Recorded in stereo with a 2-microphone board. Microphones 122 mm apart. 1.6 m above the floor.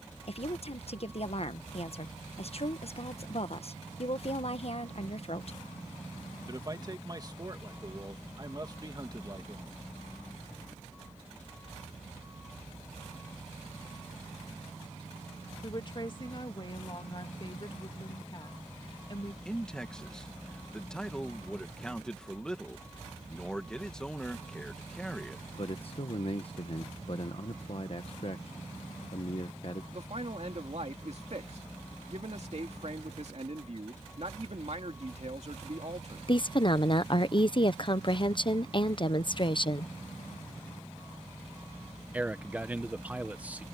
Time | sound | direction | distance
0.3 | a woman speaking | 50° left (ahead or behind) | ?
6.5 | a man speaking | 30° right (ahead or behind) | ?
15.6 | a woman speaking | 35° left (ahead or behind) | ?
19.4 | a man speaking | 5° left (ahead or behind) | ?
25.5 | a man speaking | 45° left (ahead or behind) | ?
29.9 | a man speaking | 55° right (ahead or behind) | ?
36.3 | a woman speaking | 40° left (ahead or behind) | ?
42.1 | a man speaking | 10° right (ahead or behind) | ?